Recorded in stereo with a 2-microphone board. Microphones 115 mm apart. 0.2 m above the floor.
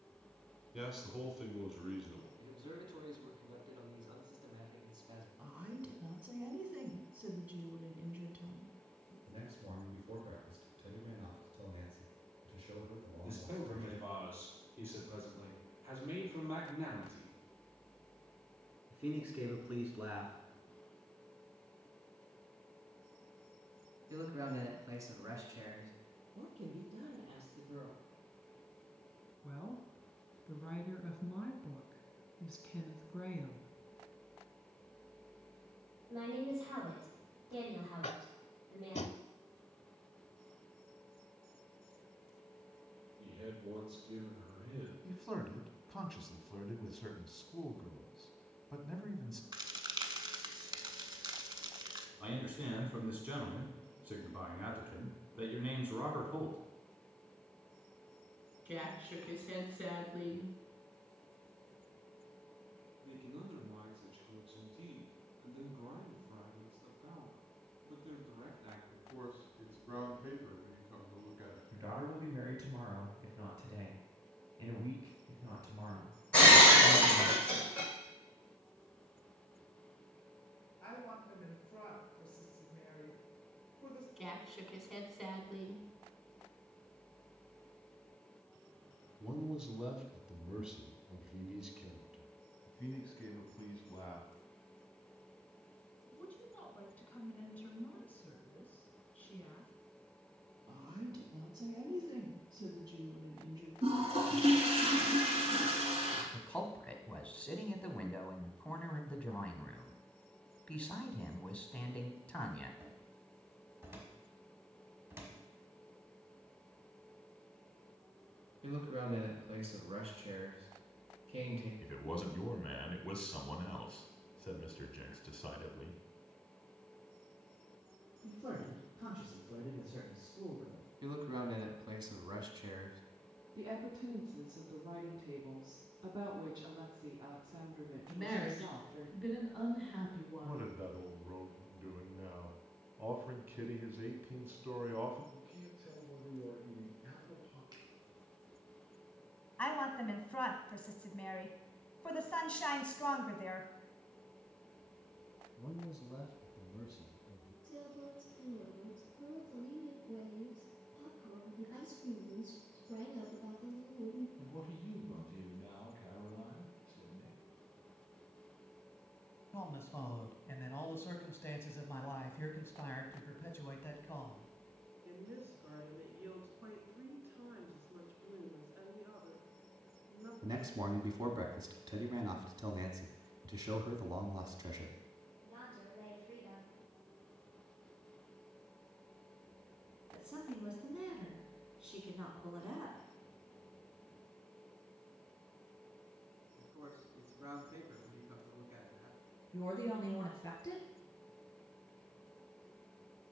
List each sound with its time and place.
0.7 s a man speaking: centre (ahead or behind), 2 m
2.4 s a man speaking: 40° right (ahead or behind), 1.7 m
5.4 s a woman speaking: 15° right (ahead or behind), 1.3 m
9.3 s a man speaking: 60° right (ahead or behind), 3 m
13.2 s a man speaking: 20° right (ahead or behind), 4 m
18.9 s a man speaking: 15° right (ahead or behind), 2 m
24.1 s a man speaking: 25° right (ahead or behind), 2.5 m
26.4 s a woman speaking: 60° right (ahead or behind), 2.5 m
29.4 s a woman speaking: 5° left (ahead or behind), 1.5 m
36.1 s a woman speaking: 15° right (ahead or behind), 5 m
38.0 s tapping: 75° left (ahead or behind), 0.5 m
43.2 s a man speaking: 50° right (ahead or behind), 3 m
45.0 s a man speaking: centre (ahead or behind), 1.0 m
49.5 s a crack: 40° right (ahead or behind), 0.6 m
52.2 s a man speaking: 15° right (ahead or behind), 2 m
58.6 s a woman speaking: 15° right (ahead or behind), 3 m
63.0 s a man speaking: 55° right (ahead or behind), 2.5 m
68.9 s a man speaking: 20° right (ahead or behind), 1.4 m
71.7 s a man speaking: 35° right (ahead or behind), 3.5 m
76.3 s breaking glass: 10° left (ahead or behind), 2.5 m
80.8 s a woman speaking: 10° left (ahead or behind), 4 m
84.2 s a woman speaking: centre (ahead or behind), 1.8 m
89.2 s a man speaking: 5° right (ahead or behind), 1.4 m
92.7 s a man speaking: 10° left (ahead or behind), 1.7 m
96.0 s a woman speaking: 15° left (ahead or behind), 1.7 m
100.7 s a woman speaking: 40° right (ahead or behind), 2.0 m
103.8 s a toilet flushing: 60° right (ahead or behind), 1.4 m
106.3 s a man speaking: 10° left (ahead or behind), 1.0 m
112.8 s a cupboard door: 20° right (ahead or behind), 1.5 m
118.6 s a man speaking: 60° right (ahead or behind), 2 m
121.8 s a man speaking: 10° left (ahead or behind), 1.0 m
128.2 s a man speaking: 10° right (ahead or behind), 3.5 m
131.0 s a man speaking: 40° right (ahead or behind), 1.2 m
133.6 s a woman speaking: 40° right (ahead or behind), 1.8 m
138.1 s a woman speaking: 5° left (ahead or behind), 1.5 m
140.4 s a man speaking: 20° right (ahead or behind), 1.0 m
145.3 s a man speaking: centre (ahead or behind), 3 m
147.7 s a finger snap: 40° right (ahead or behind), 1.9 m
149.6 s a woman speaking: 10° left (ahead or behind), 1.1 m
155.6 s a man speaking: 10° left (ahead or behind), 1.3 m
157.6 s a woman speaking: 15° left (ahead or behind), 4 m
164.4 s a man speaking: 10° left (ahead or behind), 4.5 m
169.5 s a man speaking: 20° left (ahead or behind), 1.0 m
175.1 s a woman speaking: 20° right (ahead or behind), 2 m
180.4 s a man speaking: 35° right (ahead or behind), 1.3 m
185.4 s a woman speaking: 15° left (ahead or behind), 5 m
190.1 s a woman speaking: 10° right (ahead or behind), 1.6 m
196.6 s a man speaking: 25° right (ahead or behind), 1.6 m
199.5 s a woman speaking: 25° left (ahead or behind), 3.5 m